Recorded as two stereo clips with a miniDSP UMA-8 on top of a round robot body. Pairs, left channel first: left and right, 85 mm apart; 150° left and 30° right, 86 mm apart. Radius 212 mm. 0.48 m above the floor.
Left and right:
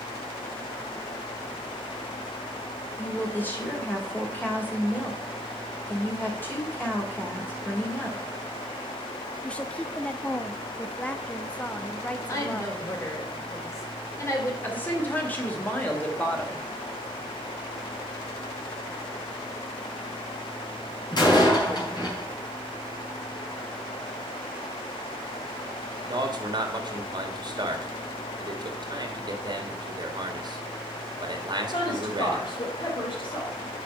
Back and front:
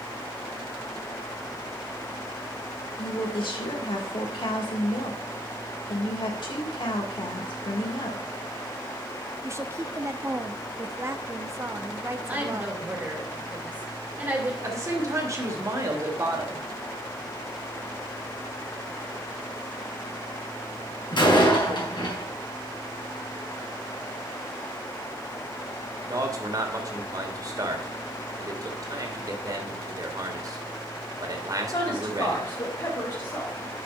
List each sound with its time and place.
3.0 s a woman speaking: 160° left, 3 m
9.4 s a woman speaking: 20° left, 1.2 m
12.3 s a woman speaking: 40° left, 3 m
14.6 s a woman speaking: 20° left, 2.5 m
21.1 s a door slam: 125° left, 3.5 m
26.0 s a man speaking: 65° right, 2.5 m
31.7 s a woman speaking: 110° left, 3.5 m